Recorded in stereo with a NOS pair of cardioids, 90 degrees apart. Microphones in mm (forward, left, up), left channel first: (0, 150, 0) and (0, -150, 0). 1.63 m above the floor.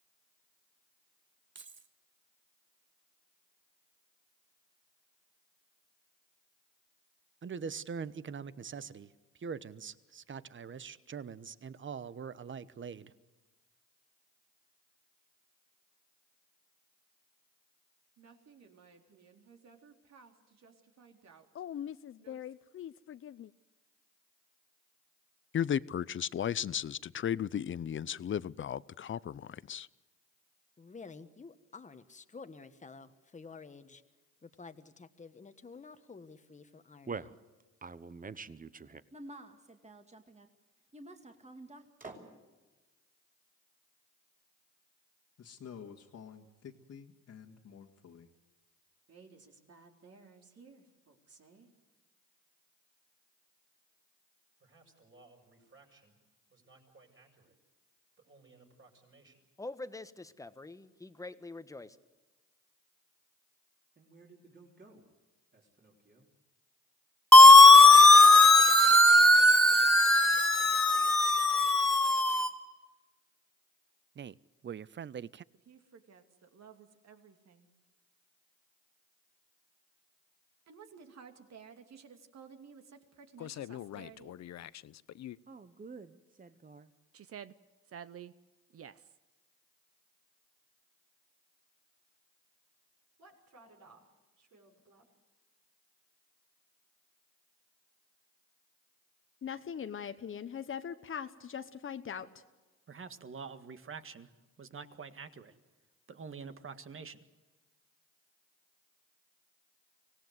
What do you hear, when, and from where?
1.6 s keys jangling: 40° right, 1.6 m
7.4 s a man speaking: 40° right, 1.0 m
18.2 s a woman speaking: 60° right, 3.5 m
21.6 s a woman speaking: 45° left, 0.6 m
25.5 s a man speaking: 40° left, 0.6 m
30.8 s a woman speaking: 25° left, 1.3 m
37.1 s a man speaking: 25° right, 1.0 m
39.1 s a woman speaking: 20° right, 2 m
42.0 s a door slam: 25° right, 5 m
45.4 s a man speaking: 60° left, 1.9 m
49.1 s a woman speaking: 50° right, 4 m
54.6 s a man speaking: 40° right, 7 m
59.6 s a man speaking: 10° left, 1.2 m
64.0 s a man speaking: 35° right, 4.5 m
67.3 s a siren: straight ahead, 3 m
74.2 s a man speaking: 40° right, 0.6 m
75.5 s a woman speaking: 55° right, 2.5 m
80.7 s a woman speaking: 60° right, 2.5 m
83.4 s a man speaking: 60° left, 0.8 m
85.5 s a woman speaking: 25° right, 1.1 m
87.1 s a woman speaking: 50° right, 0.8 m
93.2 s a woman speaking: 60° right, 6.5 m
99.4 s a woman speaking: 40° left, 1.2 m
102.9 s a man speaking: 45° right, 1.8 m